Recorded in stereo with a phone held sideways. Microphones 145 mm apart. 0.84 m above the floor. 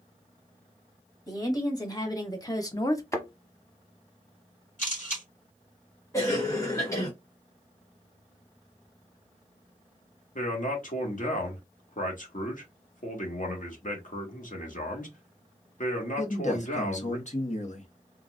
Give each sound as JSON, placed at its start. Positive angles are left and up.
{"t": 1.3, "sound": "a woman speaking", "side_deg": 25, "distance_m": 1.6}
{"t": 3.1, "sound": "a thud", "side_deg": 20, "distance_m": 0.8}
{"t": 4.8, "sound": "a camera shutter", "side_deg": 65, "distance_m": 3.0}
{"t": 6.1, "sound": "a cough", "side_deg": 20, "distance_m": 1.1}
{"t": 10.3, "sound": "a man speaking", "side_deg": 65, "distance_m": 1.4}
{"t": 16.2, "sound": "a man speaking", "side_deg": 55, "distance_m": 1.1}